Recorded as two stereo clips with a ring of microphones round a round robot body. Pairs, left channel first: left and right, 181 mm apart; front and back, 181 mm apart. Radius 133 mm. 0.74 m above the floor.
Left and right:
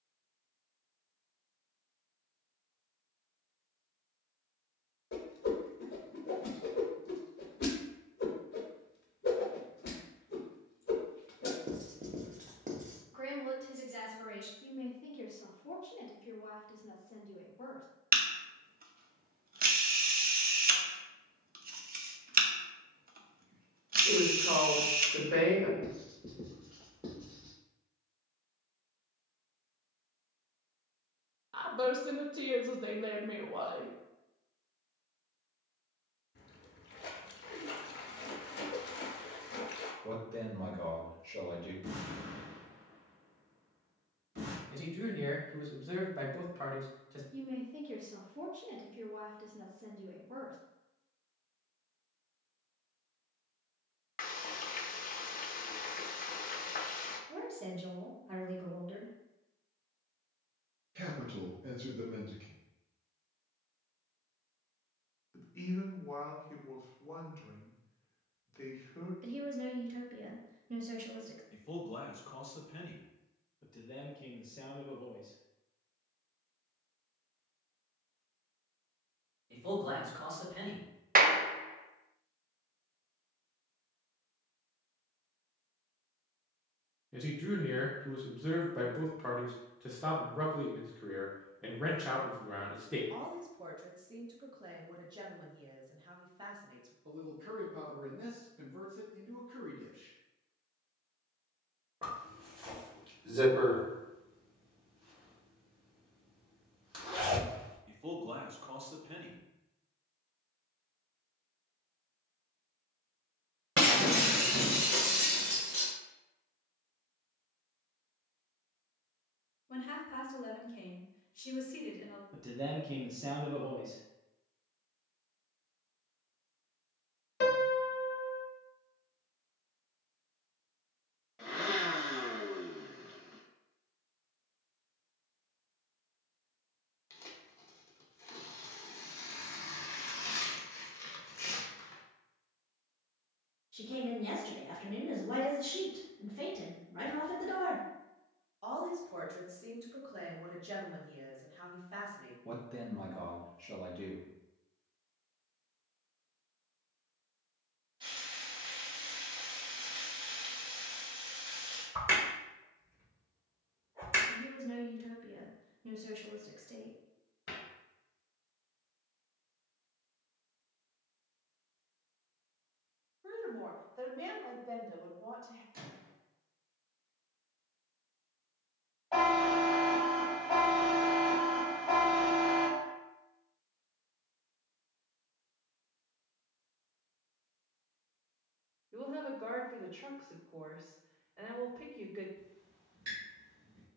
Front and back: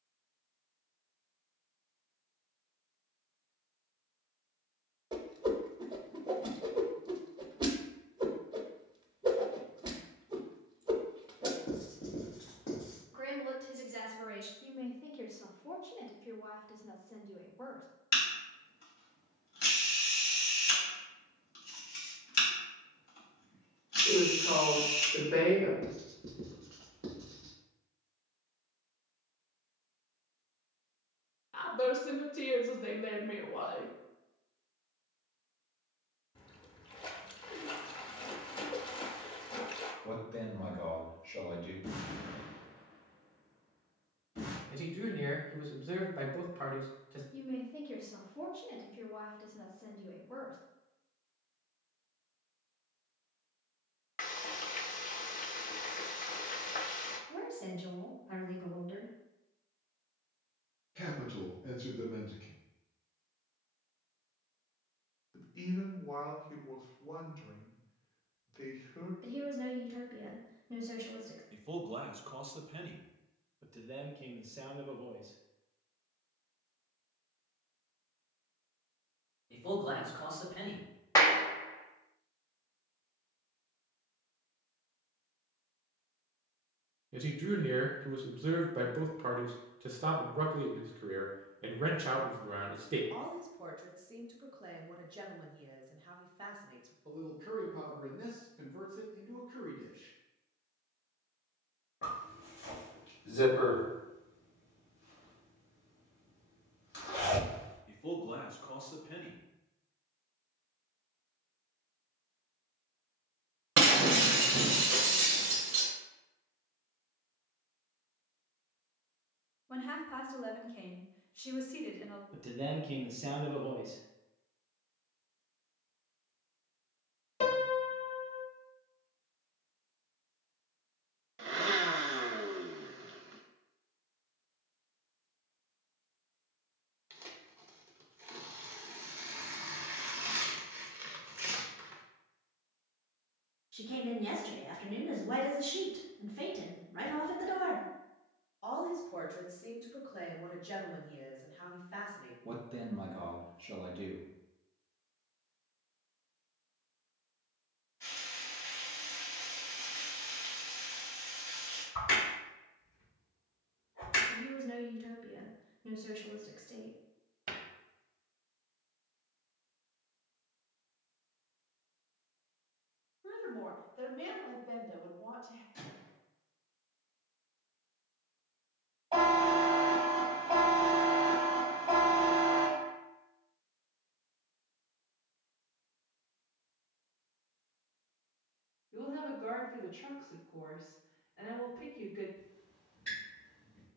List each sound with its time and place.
5.1 s a whoosh: 120° left, 0.5 m
11.7 s writing: 40° right, 0.8 m
13.1 s a woman speaking: 135° right, 1.3 m
14.6 s a woman speaking: 70° left, 0.8 m
18.1 s a camera shutter: 50° right, 0.6 m
24.1 s a woman speaking: 100° right, 1.3 m
25.8 s writing: 165° right, 0.6 m
31.5 s a woman speaking: 30° right, 0.7 m
36.4 s a splash: 65° left, 0.7 m
40.0 s a man speaking: 80° right, 1.8 m
41.8 s an explosion: 70° right, 1.5 m
44.7 s a man speaking: 120° right, 1.0 m
47.3 s a woman speaking: 75° right, 1.2 m
54.2 s frying: 45° left, 0.6 m
57.3 s a woman speaking: 45° right, 1.9 m
61.0 s a man speaking: 85° right, 0.8 m
65.3 s a man speaking: 35° left, 1.1 m
69.2 s a woman speaking: 110° right, 0.7 m
71.5 s a man speaking: 130° left, 0.6 m
73.6 s a man speaking: 125° left, 0.7 m
79.5 s a man speaking: 75° right, 1.9 m
81.2 s a clap: 70° right, 0.8 m
87.1 s a man speaking: 175° right, 0.5 m
93.1 s a woman speaking: 135° right, 0.6 m
97.0 s a man speaking: 125° right, 1.0 m
102.0 s a zipper: 30° right, 1.7 m
107.9 s a man speaking: 35° right, 1.0 m
113.8 s breaking glass: 160° right, 1.2 m
119.7 s a woman speaking: 75° left, 0.9 m
122.3 s a man speaking: 150° right, 0.6 m
127.4 s a piano: 60° left, 0.5 m
131.4 s a blender: straight behind, 0.6 m
137.1 s tearing paper: 125° left, 0.6 m
143.7 s a woman speaking: 165° right, 1.2 m
148.6 s a woman speaking: 45° right, 1.8 m
152.4 s a man speaking: 175° left, 1.1 m
158.0 s frying: 60° right, 1.2 m
161.9 s a crack: 15° right, 1.2 m
164.3 s a woman speaking: 130° right, 0.7 m
167.5 s a cupboard door: 140° left, 0.6 m
173.2 s a woman speaking: 30° right, 1.3 m
175.7 s a microwave: 55° right, 0.9 m
179.1 s a buzzer: 175° left, 1.1 m
188.9 s a woman speaking: 40° right, 1.8 m
192.4 s a squeak: 85° right, 1.5 m